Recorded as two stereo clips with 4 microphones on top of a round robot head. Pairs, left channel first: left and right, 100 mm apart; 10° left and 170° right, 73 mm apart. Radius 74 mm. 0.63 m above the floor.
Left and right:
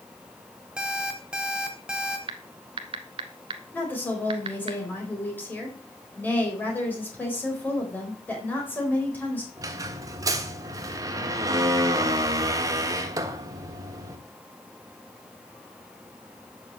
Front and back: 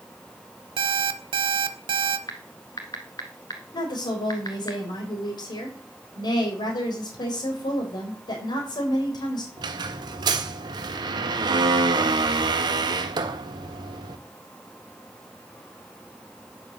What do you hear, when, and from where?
0.8 s an alarm clock: 170° right, 0.9 m
2.3 s typing on a keyboard: 55° right, 1.1 m
3.7 s a woman speaking: 20° left, 3.5 m
9.6 s a squeak: 145° right, 1.2 m